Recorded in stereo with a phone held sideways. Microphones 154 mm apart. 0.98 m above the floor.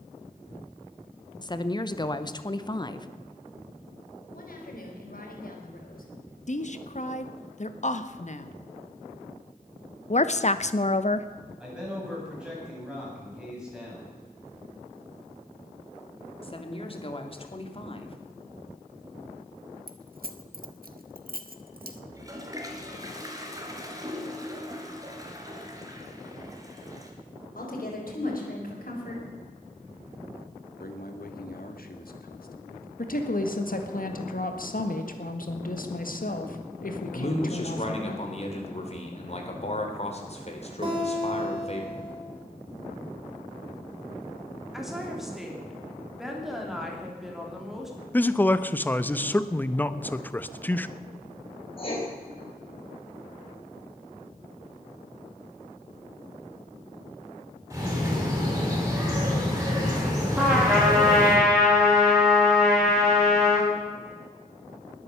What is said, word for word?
Seven years ago, I was twenty-five. One afternoon, riding down the road, Deesh cried, "They're off now." Warp stocks, moreover. I bent over a projecting rock and gazed down. Seven years ago, I was twenty-five. Altogether, too much drink for comfort. During my waking hours, she was constant. Particularly since I plan to drop some H-bombs on Dis myself, if we can't. Moon was just riding up on the edge of the ravine, and like a bar across its face drove a spiral of vapor. As I have stated, Benda and I have been on the most... Physical exercise is certainly not such restitution.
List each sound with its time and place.
1.4 s a woman speaking: 30° left (ahead or behind), 0.8 m
4.3 s a woman speaking: 70° left (ahead or behind), 4 m
6.5 s a woman speaking: 50° left (ahead or behind), 1.1 m
10.1 s a woman speaking: 50° left (ahead or behind), 0.8 m
11.6 s a man speaking: 5° right (ahead or behind), 8 m
16.4 s a woman speaking: 35° left (ahead or behind), 2 m
19.9 s keys jangling: 75° right (ahead or behind), 1.1 m
22.1 s a toilet flushing: 25° right (ahead or behind), 2.5 m
27.6 s a woman speaking: 65° left (ahead or behind), 4.5 m
30.8 s a man speaking: 75° left (ahead or behind), 1.9 m
33.0 s a woman speaking: 65° left (ahead or behind), 1.8 m
37.1 s a man speaking: 45° left (ahead or behind), 3 m
40.8 s a guitar: 30° right (ahead or behind), 4.5 m
44.7 s a woman speaking: centre (ahead or behind), 3 m
48.1 s a man speaking: 10° left (ahead or behind), 0.8 m
51.8 s writing: 35° left (ahead or behind), 4.5 m
57.7 s a bird: 20° right (ahead or behind), 6 m
60.4 s a trumpet: 5° right (ahead or behind), 6.5 m